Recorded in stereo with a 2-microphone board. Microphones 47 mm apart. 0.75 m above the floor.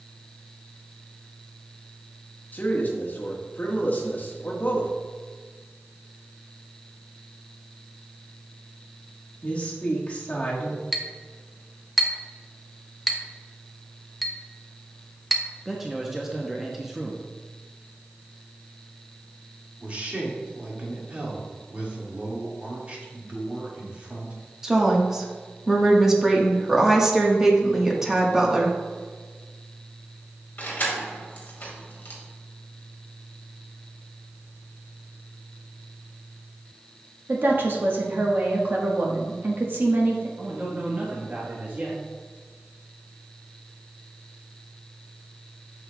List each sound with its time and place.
2.5 s a man speaking: 40° left (ahead or behind), 1.5 m
9.4 s a woman speaking: 30° left (ahead or behind), 1.5 m
10.9 s a clink: centre (ahead or behind), 0.7 m
15.7 s a man speaking: 5° right (ahead or behind), 0.8 m
19.8 s a man speaking: 30° right (ahead or behind), 2.0 m
24.6 s a woman speaking: 10° right (ahead or behind), 1.3 m
30.6 s keys jangling: 35° left (ahead or behind), 2 m
37.3 s a woman speaking: 50° right (ahead or behind), 1.2 m
40.4 s a man speaking: 35° right (ahead or behind), 1.1 m